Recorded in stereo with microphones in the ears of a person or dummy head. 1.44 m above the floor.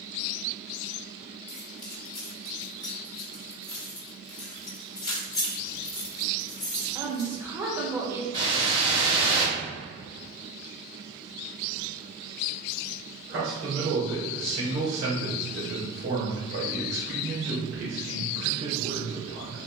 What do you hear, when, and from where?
1.5 s keys jangling: 25° left (ahead or behind), 0.9 m
7.0 s a woman speaking: 15° right (ahead or behind), 0.7 m
8.3 s a whoosh: 45° right (ahead or behind), 1.5 m
13.3 s a man speaking: 65° right (ahead or behind), 0.9 m